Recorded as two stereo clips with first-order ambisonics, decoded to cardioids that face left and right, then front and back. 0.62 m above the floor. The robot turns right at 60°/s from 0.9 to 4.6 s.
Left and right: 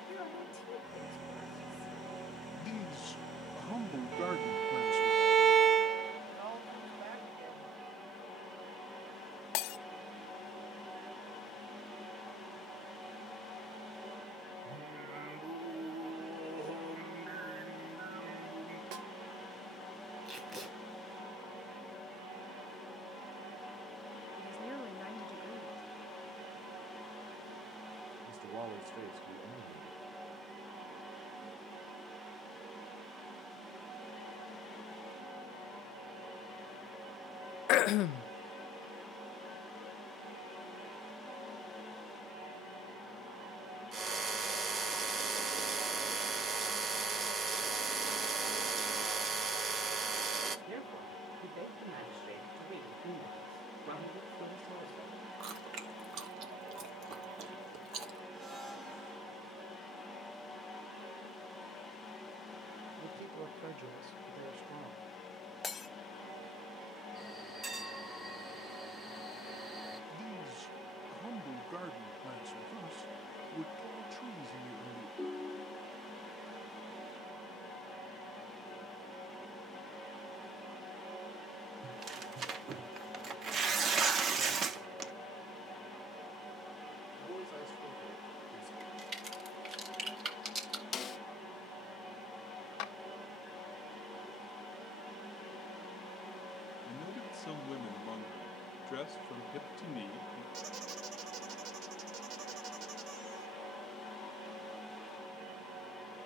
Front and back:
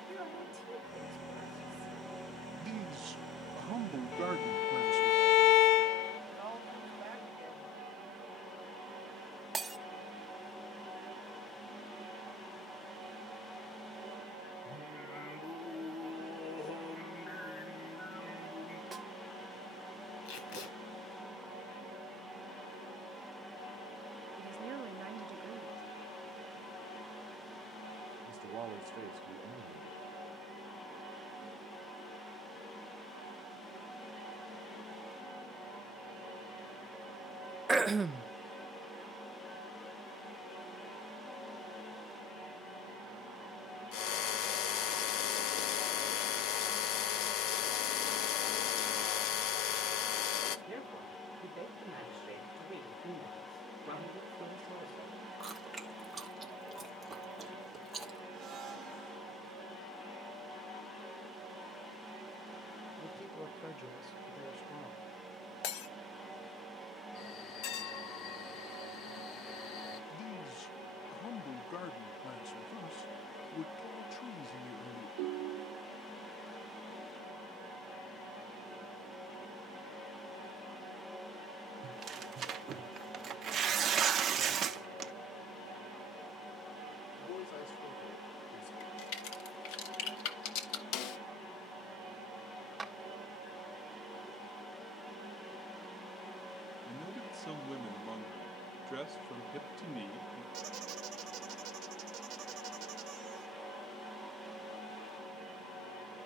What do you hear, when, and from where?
0.1 s a woman speaking: 100° left, 2 m; by 2.0 s 170° left, 2 m
2.6 s a man speaking: 120° left, 0.9 m; by 5.1 s 115° right, 0.9 m
4.1 s a violin: 50° right, 0.9 m; by 6.2 s 25° right, 0.9 m
6.3 s a woman speaking: 110° right, 4 m
9.5 s breaking glass: 105° left, 0.9 m
14.7 s singing: 85° right, 4.5 m
18.9 s a snare drum: 105° right, 1.3 m
20.2 s tape being pulled: 25° right, 5 m
24.4 s a woman speaking: 175° left, 0.8 m
28.2 s a man speaking: 135° right, 1.3 m
37.7 s throat clearing: 100° left, 0.5 m
43.9 s a drill: 25° right, 1.0 m
50.7 s a man speaking: 80° right, 5 m
55.4 s chewing: 100° right, 1.7 m
58.3 s a blender: 135° right, 2 m
63.0 s a man speaking: 75° right, 2.5 m
65.6 s breaking glass: 10° left, 1.1 m
67.2 s a bell: 15° right, 1.0 m
70.1 s a man speaking: 20° right, 0.7 m
75.2 s a ringtone: 170° left, 0.7 m
81.8 s tearing paper: 135° right, 0.8 m
87.2 s a man speaking: 10° right, 1.5 m
88.8 s a crack: 25° right, 2.0 m
90.9 s a snare drum: 25° left, 0.7 m
92.8 s a clap: 100° left, 1.3 m
96.9 s a man speaking: 85° left, 0.9 m
100.5 s a squeak: 135° right, 1.1 m